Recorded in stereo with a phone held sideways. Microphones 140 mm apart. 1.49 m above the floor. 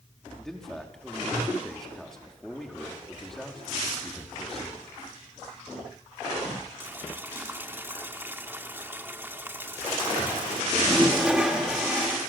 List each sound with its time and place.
0.3 s a man speaking: 5° left (ahead or behind), 2.5 m
6.8 s boiling: 15° right (ahead or behind), 1.7 m
10.7 s a toilet flushing: 10° right (ahead or behind), 3 m